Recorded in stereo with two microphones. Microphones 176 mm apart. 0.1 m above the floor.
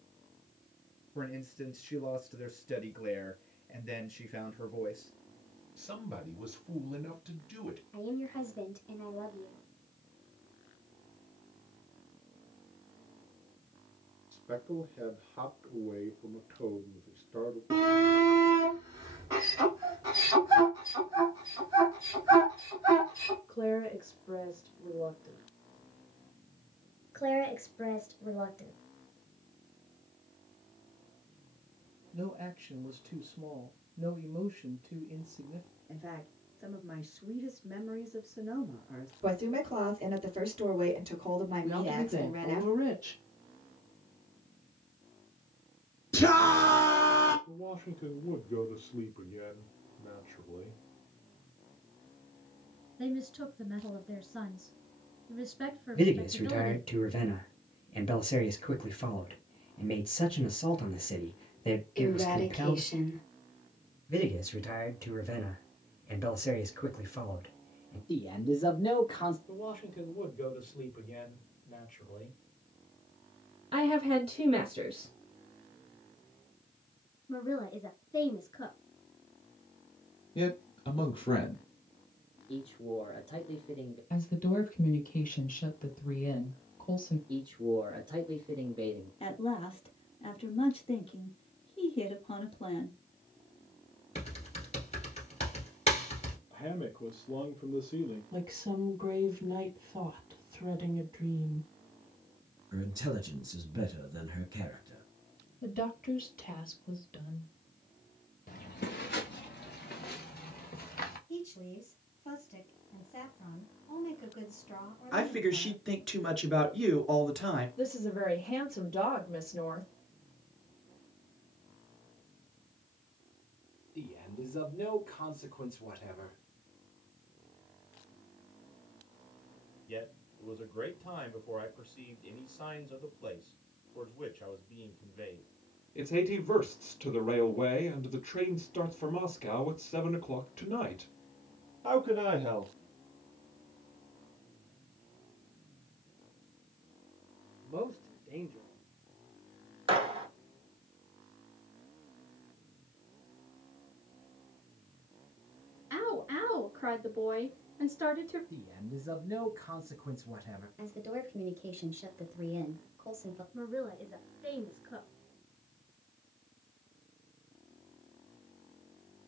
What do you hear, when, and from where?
1.1 s a man speaking: 15° left (ahead or behind), 1.3 m
5.8 s a man speaking: 5° right (ahead or behind), 1.6 m
7.9 s a woman speaking: 15° left (ahead or behind), 1.2 m
14.3 s a man speaking: 10° right (ahead or behind), 1.9 m
17.7 s a shout: 20° right (ahead or behind), 1.4 m
23.5 s a woman speaking: 20° left (ahead or behind), 1.1 m
27.1 s a woman speaking: 15° left (ahead or behind), 1.4 m
32.1 s a man speaking: 45° right (ahead or behind), 1.8 m
35.9 s a woman speaking: 5° right (ahead or behind), 1.4 m
39.2 s a woman speaking: 35° right (ahead or behind), 2 m
41.6 s a woman speaking: 20° right (ahead or behind), 1.5 m
46.1 s a scream: 15° left (ahead or behind), 1.1 m
47.5 s a man speaking: 40° left (ahead or behind), 1.5 m
53.0 s a woman speaking: centre (ahead or behind), 1.7 m
56.0 s a man speaking: 30° left (ahead or behind), 1.6 m
62.0 s a woman speaking: 50° left (ahead or behind), 2 m
64.1 s a man speaking: 15° left (ahead or behind), 1.7 m
68.1 s a man speaking: 25° left (ahead or behind), 1.2 m
69.5 s a man speaking: 50° left (ahead or behind), 2 m
73.7 s a woman speaking: 35° right (ahead or behind), 1.4 m
77.3 s a woman speaking: 25° left (ahead or behind), 1.1 m
80.3 s a man speaking: 30° left (ahead or behind), 1.2 m
82.5 s a man speaking: 35° left (ahead or behind), 1.6 m
84.1 s a woman speaking: 50° left (ahead or behind), 2 m
87.3 s a man speaking: 25° right (ahead or behind), 1.4 m
89.2 s a woman speaking: 35° left (ahead or behind), 1.4 m
94.2 s typing on a keyboard: 35° left (ahead or behind), 1.9 m
96.5 s a man speaking: 35° left (ahead or behind), 1.8 m
98.3 s a woman speaking: 25° right (ahead or behind), 2.5 m
102.7 s a man speaking: 20° right (ahead or behind), 1.6 m
105.6 s a woman speaking: 55° left (ahead or behind), 2.0 m
108.5 s footsteps: 55° left (ahead or behind), 0.8 m
111.3 s a woman speaking: 40° left (ahead or behind), 2.5 m
115.1 s a man speaking: centre (ahead or behind), 1.4 m
117.8 s a woman speaking: 50° left (ahead or behind), 2.5 m
124.0 s a man speaking: 55° left (ahead or behind), 1.9 m
129.9 s a man speaking: 50° left (ahead or behind), 2.5 m
135.9 s a man speaking: 45° left (ahead or behind), 1.7 m
141.8 s a man speaking: 25° right (ahead or behind), 1.3 m
147.6 s a man speaking: 20° right (ahead or behind), 1.9 m
149.9 s a gunshot: 30° right (ahead or behind), 0.8 m
155.9 s a woman speaking: 15° right (ahead or behind), 1.8 m
158.5 s a man speaking: 15° right (ahead or behind), 1.1 m
160.8 s a woman speaking: 15° right (ahead or behind), 1.6 m
163.5 s a woman speaking: 10° right (ahead or behind), 1.2 m